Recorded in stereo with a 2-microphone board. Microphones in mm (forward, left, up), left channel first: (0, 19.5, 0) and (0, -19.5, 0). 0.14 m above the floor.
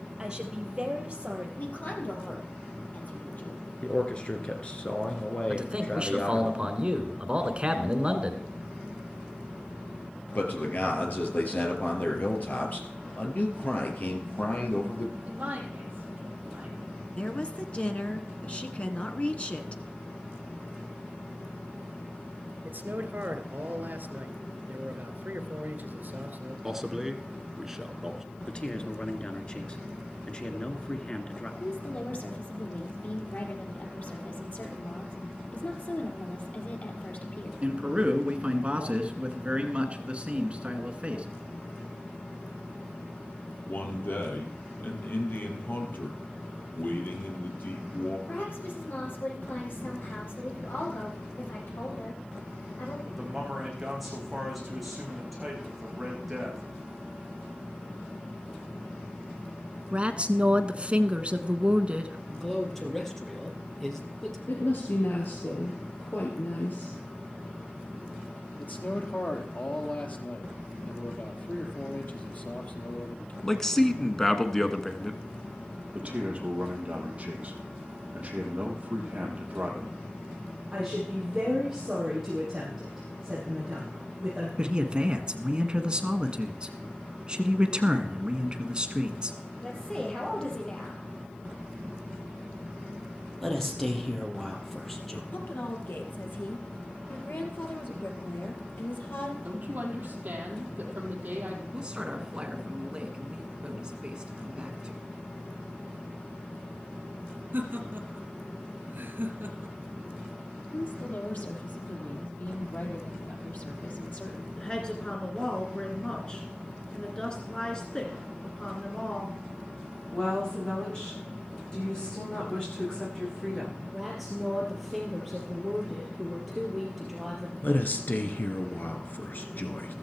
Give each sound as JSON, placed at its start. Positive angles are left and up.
{"t": 0.2, "sound": "a woman speaking", "side_deg": -20, "distance_m": 3.0}
{"t": 1.6, "sound": "a woman speaking", "side_deg": 45, "distance_m": 4.0}
{"t": 3.8, "sound": "a man speaking", "side_deg": 30, "distance_m": 1.7}
{"t": 5.5, "sound": "a man speaking", "side_deg": -30, "distance_m": 1.9}
{"t": 10.3, "sound": "a man speaking", "side_deg": 45, "distance_m": 3.5}
{"t": 15.3, "sound": "a woman speaking", "side_deg": -40, "distance_m": 6.0}
{"t": 17.2, "sound": "a woman speaking", "side_deg": 35, "distance_m": 1.5}
{"t": 22.6, "sound": "a man speaking", "side_deg": -55, "distance_m": 1.8}
{"t": 26.6, "sound": "a man speaking", "side_deg": -10, "distance_m": 1.5}
{"t": 28.5, "sound": "a man speaking", "side_deg": 30, "distance_m": 1.9}
{"t": 31.6, "sound": "a woman speaking", "side_deg": 50, "distance_m": 4.0}
{"t": 37.6, "sound": "a man speaking", "side_deg": -30, "distance_m": 2.0}
{"t": 43.6, "sound": "a man speaking", "side_deg": 60, "distance_m": 4.5}
{"t": 48.3, "sound": "a woman speaking", "side_deg": 60, "distance_m": 8.5}
{"t": 53.0, "sound": "a man speaking", "side_deg": 0, "distance_m": 9.0}
{"t": 59.9, "sound": "a woman speaking", "side_deg": -30, "distance_m": 1.2}
{"t": 62.3, "sound": "a man speaking", "side_deg": 10, "distance_m": 3.0}
{"t": 64.5, "sound": "a woman speaking", "side_deg": 60, "distance_m": 3.0}
{"t": 68.6, "sound": "a man speaking", "side_deg": 45, "distance_m": 3.0}
{"t": 73.4, "sound": "a man speaking", "side_deg": 10, "distance_m": 1.4}
{"t": 75.9, "sound": "a man speaking", "side_deg": -35, "distance_m": 4.0}
{"t": 80.7, "sound": "a woman speaking", "side_deg": -10, "distance_m": 6.0}
{"t": 84.6, "sound": "a man speaking", "side_deg": -25, "distance_m": 1.5}
{"t": 89.6, "sound": "a woman speaking", "side_deg": 15, "distance_m": 4.0}
{"t": 93.4, "sound": "a man speaking", "side_deg": 5, "distance_m": 3.5}
{"t": 95.3, "sound": "a woman speaking", "side_deg": 65, "distance_m": 4.0}
{"t": 99.4, "sound": "a woman speaking", "side_deg": -45, "distance_m": 5.5}
{"t": 101.7, "sound": "a woman speaking", "side_deg": -20, "distance_m": 1.6}
{"t": 107.5, "sound": "laughter", "side_deg": -60, "distance_m": 2.0}
{"t": 110.7, "sound": "a woman speaking", "side_deg": 55, "distance_m": 4.0}
{"t": 114.6, "sound": "a woman speaking", "side_deg": 20, "distance_m": 2.0}
{"t": 120.1, "sound": "a woman speaking", "side_deg": 25, "distance_m": 9.5}
{"t": 123.9, "sound": "a woman speaking", "side_deg": 0, "distance_m": 3.0}
{"t": 127.6, "sound": "a man speaking", "side_deg": 55, "distance_m": 1.8}